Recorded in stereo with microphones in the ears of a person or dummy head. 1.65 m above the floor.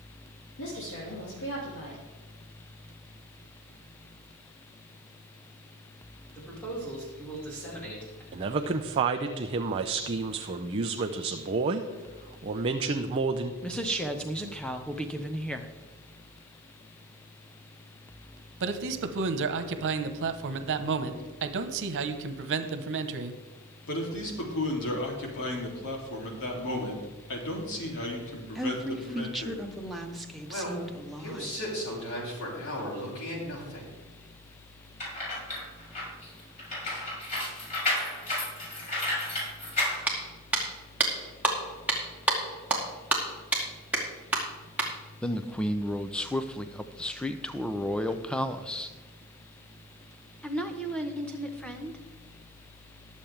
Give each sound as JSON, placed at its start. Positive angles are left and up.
{"t": 0.6, "sound": "a woman speaking", "side_deg": 65, "distance_m": 3.0}
{"t": 6.3, "sound": "a man speaking", "side_deg": 5, "distance_m": 5.0}
{"t": 8.3, "sound": "a man speaking", "side_deg": -25, "distance_m": 0.6}
{"t": 13.6, "sound": "a woman speaking", "side_deg": 5, "distance_m": 0.8}
{"t": 18.6, "sound": "a man speaking", "side_deg": -65, "distance_m": 1.2}
{"t": 23.9, "sound": "a man speaking", "side_deg": 75, "distance_m": 3.0}
{"t": 28.6, "sound": "a woman speaking", "side_deg": 0, "distance_m": 1.3}
{"t": 30.5, "sound": "a man speaking", "side_deg": 80, "distance_m": 6.0}
{"t": 35.0, "sound": "keys jangling", "side_deg": 40, "distance_m": 6.5}
{"t": 40.1, "sound": "a clap", "side_deg": -10, "distance_m": 2.5}
{"t": 45.2, "sound": "a man speaking", "side_deg": 10, "distance_m": 0.7}
{"t": 50.4, "sound": "a woman speaking", "side_deg": 5, "distance_m": 1.0}